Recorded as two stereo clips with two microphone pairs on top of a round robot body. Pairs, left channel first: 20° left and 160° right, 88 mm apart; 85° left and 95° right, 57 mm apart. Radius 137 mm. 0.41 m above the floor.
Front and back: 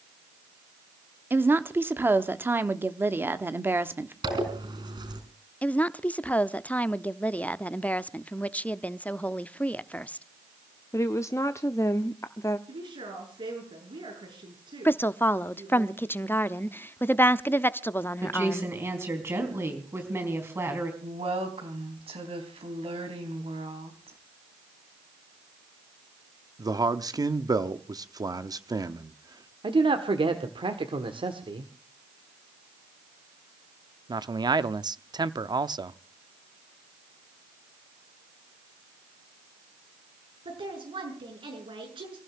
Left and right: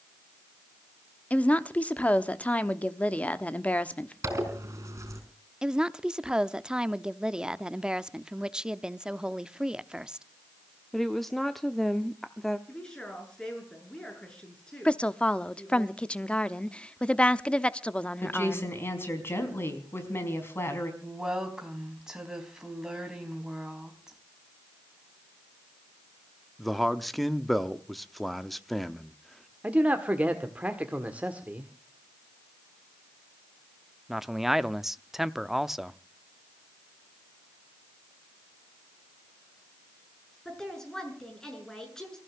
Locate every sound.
1.3 s a woman speaking: 130° left, 1.4 m
4.2 s a zipper: 120° right, 5 m
5.6 s a woman speaking: 20° right, 0.9 m
10.9 s a woman speaking: 5° left, 1.0 m
12.7 s a woman speaking: 165° left, 6.5 m
14.8 s a woman speaking: 30° left, 0.9 m
18.2 s a woman speaking: 135° left, 4.5 m
21.0 s a woman speaking: 170° right, 4 m
26.6 s a man speaking: 175° left, 1.2 m
29.6 s a man speaking: 150° right, 1.8 m
34.1 s a man speaking: 175° right, 0.9 m
40.5 s a woman speaking: 170° left, 7 m